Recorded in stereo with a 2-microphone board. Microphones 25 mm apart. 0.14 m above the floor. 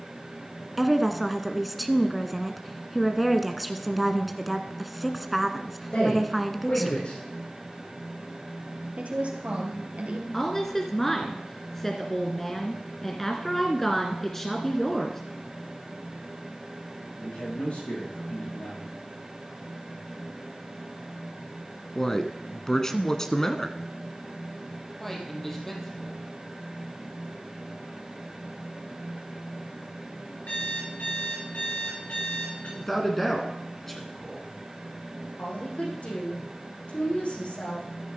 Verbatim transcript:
Every vessel has at least two Negroes in it, who are very dexterous in diving to the depth of six fathoms, hey, where they find good stores. It was calm, and even... All this is mine, said the old man, and after I am gone, it shall be yours. We have no spirit of eating now. Why, Bertram, what's the matter? Quite indispensable. Without a doubt, answered Cole. All he could do to amuse himself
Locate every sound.
0.8 s a woman speaking: centre (ahead or behind), 1.3 m
5.9 s a man speaking: 70° left (ahead or behind), 7 m
9.0 s a woman speaking: 60° right (ahead or behind), 4 m
10.3 s a woman speaking: 15° left (ahead or behind), 1.6 m
17.2 s a man speaking: 80° left, 9.5 m
21.9 s a man speaking: 20° left (ahead or behind), 1.2 m
25.0 s a man speaking: 10° left (ahead or behind), 4.5 m
30.5 s an alarm clock: 80° left, 7.5 m
32.8 s a man speaking: 15° left (ahead or behind), 1.8 m
35.4 s a woman speaking: 65° left (ahead or behind), 7 m